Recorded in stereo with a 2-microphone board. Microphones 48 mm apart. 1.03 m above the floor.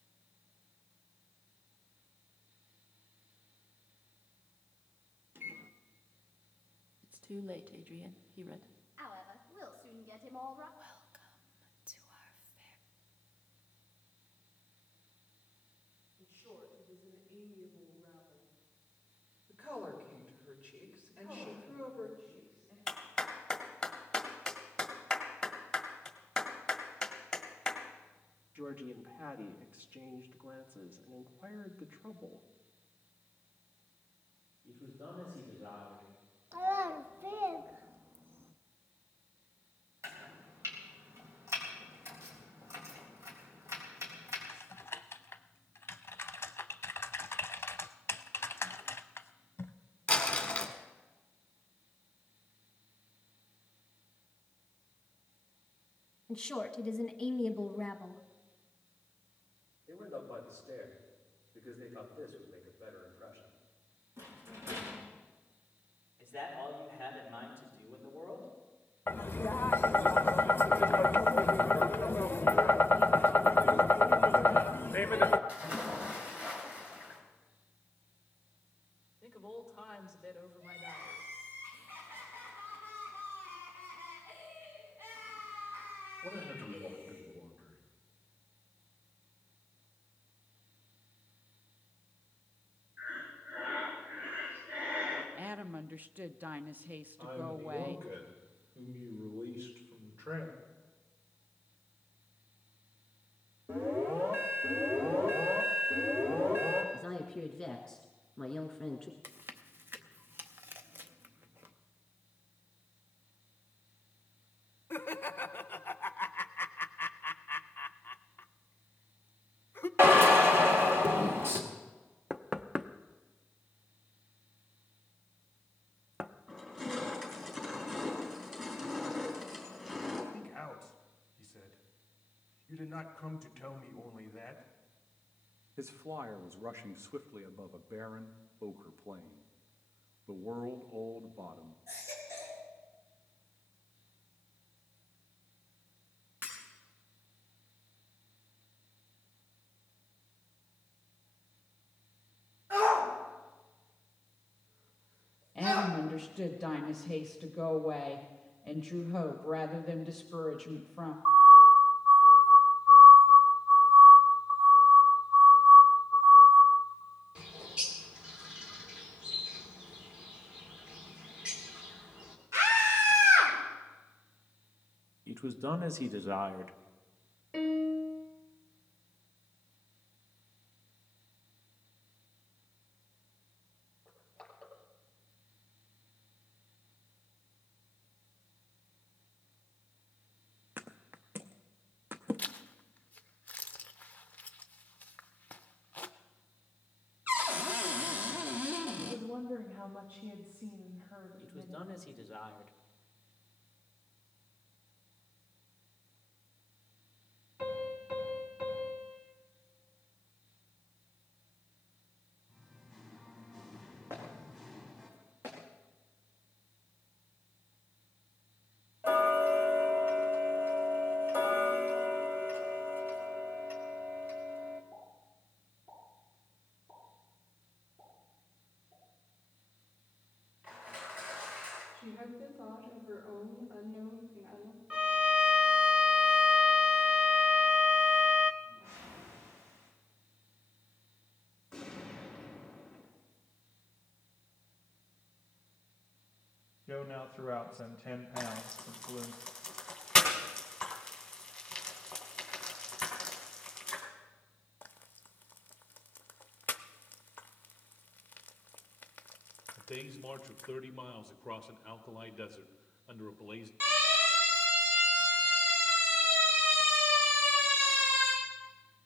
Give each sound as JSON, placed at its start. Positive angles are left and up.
{"t": 5.3, "sound": "a microwave", "side_deg": -50, "distance_m": 0.7}
{"t": 7.0, "sound": "a woman speaking", "side_deg": -35, "distance_m": 0.8}
{"t": 9.0, "sound": "a woman speaking", "side_deg": -70, "distance_m": 2.0}
{"t": 10.8, "sound": "whispering", "side_deg": -25, "distance_m": 0.9}
{"t": 16.2, "sound": "a woman speaking", "side_deg": -55, "distance_m": 9.5}
{"t": 19.5, "sound": "a woman speaking", "side_deg": -30, "distance_m": 4.5}
{"t": 21.1, "sound": "a woman speaking", "side_deg": -35, "distance_m": 7.0}
{"t": 22.9, "sound": "a clap", "side_deg": 10, "distance_m": 1.9}
{"t": 28.6, "sound": "a woman speaking", "side_deg": -40, "distance_m": 1.5}
{"t": 34.6, "sound": "a man speaking", "side_deg": -85, "distance_m": 5.5}
{"t": 36.5, "sound": "a child speaking", "side_deg": -50, "distance_m": 0.7}
{"t": 40.0, "sound": "chopping", "side_deg": -90, "distance_m": 3.5}
{"t": 44.5, "sound": "typing on a keyboard", "side_deg": 55, "distance_m": 0.6}
{"t": 50.1, "sound": "crumpling", "side_deg": 25, "distance_m": 1.6}
{"t": 56.3, "sound": "a woman speaking", "side_deg": 10, "distance_m": 1.2}
{"t": 59.9, "sound": "a man speaking", "side_deg": -80, "distance_m": 5.5}
{"t": 64.2, "sound": "a rattle", "side_deg": -80, "distance_m": 5.0}
{"t": 66.2, "sound": "a man speaking", "side_deg": -45, "distance_m": 7.5}
{"t": 69.1, "sound": "tapping", "side_deg": 45, "distance_m": 0.6}
{"t": 75.5, "sound": "a splash", "side_deg": -30, "distance_m": 3.5}
{"t": 79.2, "sound": "a woman speaking", "side_deg": -5, "distance_m": 3.0}
{"t": 80.6, "sound": "crying", "side_deg": -60, "distance_m": 5.5}
{"t": 86.2, "sound": "a man speaking", "side_deg": -65, "distance_m": 5.0}
{"t": 93.0, "sound": "breathing", "side_deg": -35, "distance_m": 3.5}
{"t": 95.3, "sound": "a woman speaking", "side_deg": -40, "distance_m": 0.6}
{"t": 97.2, "sound": "a man speaking", "side_deg": -70, "distance_m": 3.5}
{"t": 103.7, "sound": "an alarm", "side_deg": -60, "distance_m": 3.0}
{"t": 106.9, "sound": "a woman speaking", "side_deg": 10, "distance_m": 1.4}
{"t": 109.2, "sound": "chewing", "side_deg": -50, "distance_m": 0.7}
{"t": 114.9, "sound": "laughter", "side_deg": 50, "distance_m": 0.6}
{"t": 120.0, "sound": "a drill", "side_deg": -55, "distance_m": 1.8}
{"t": 122.3, "sound": "knocking", "side_deg": -15, "distance_m": 0.5}
{"t": 126.5, "sound": "crushing", "side_deg": -15, "distance_m": 3.5}
{"t": 130.3, "sound": "a man speaking", "side_deg": 10, "distance_m": 2.0}
{"t": 135.8, "sound": "a man speaking", "side_deg": -65, "distance_m": 0.9}
{"t": 141.9, "sound": "a baby crying", "side_deg": -75, "distance_m": 4.5}
{"t": 146.4, "sound": "breaking glass", "side_deg": -40, "distance_m": 6.0}
{"t": 152.7, "sound": "a shout", "side_deg": -50, "distance_m": 4.0}
{"t": 155.6, "sound": "a woman speaking", "side_deg": 0, "distance_m": 1.0}
{"t": 161.2, "sound": "a siren", "side_deg": -25, "distance_m": 3.0}
{"t": 167.3, "sound": "a bird", "side_deg": -20, "distance_m": 2.5}
{"t": 172.5, "sound": "a scream", "side_deg": -85, "distance_m": 4.5}
{"t": 175.3, "sound": "a man speaking", "side_deg": -70, "distance_m": 0.9}
{"t": 177.5, "sound": "a piano", "side_deg": -5, "distance_m": 2.5}
{"t": 184.1, "sound": "crushing", "side_deg": 15, "distance_m": 4.0}
{"t": 190.8, "sound": "a thud", "side_deg": -45, "distance_m": 0.6}
{"t": 192.4, "sound": "a zipper", "side_deg": 35, "distance_m": 0.5}
{"t": 197.3, "sound": "a cupboard door", "side_deg": -35, "distance_m": 1.2}
{"t": 198.9, "sound": "a woman speaking", "side_deg": -45, "distance_m": 1.8}
{"t": 201.4, "sound": "a man speaking", "side_deg": 0, "distance_m": 1.5}
{"t": 207.6, "sound": "a piano", "side_deg": -25, "distance_m": 5.0}
{"t": 212.5, "sound": "singing", "side_deg": -15, "distance_m": 3.0}
{"t": 214.1, "sound": "footsteps", "side_deg": -70, "distance_m": 5.5}
{"t": 219.0, "sound": "ticking", "side_deg": -45, "distance_m": 1.6}
{"t": 224.9, "sound": "a pop", "side_deg": -50, "distance_m": 10.0}
{"t": 230.6, "sound": "crushing", "side_deg": -35, "distance_m": 8.5}
{"t": 231.9, "sound": "a woman speaking", "side_deg": -65, "distance_m": 4.0}
{"t": 234.9, "sound": "a violin", "side_deg": -30, "distance_m": 0.8}
{"t": 238.6, "sound": "a whoosh", "side_deg": -85, "distance_m": 4.0}
{"t": 241.7, "sound": "an explosion", "side_deg": 10, "distance_m": 5.0}
{"t": 246.9, "sound": "a man speaking", "side_deg": 30, "distance_m": 1.0}
{"t": 248.4, "sound": "frying", "side_deg": 10, "distance_m": 3.0}
{"t": 254.8, "sound": "frying", "side_deg": 40, "distance_m": 0.5}
{"t": 259.8, "sound": "a man speaking", "side_deg": 10, "distance_m": 1.1}
{"t": 263.8, "sound": "a siren", "side_deg": -60, "distance_m": 10.0}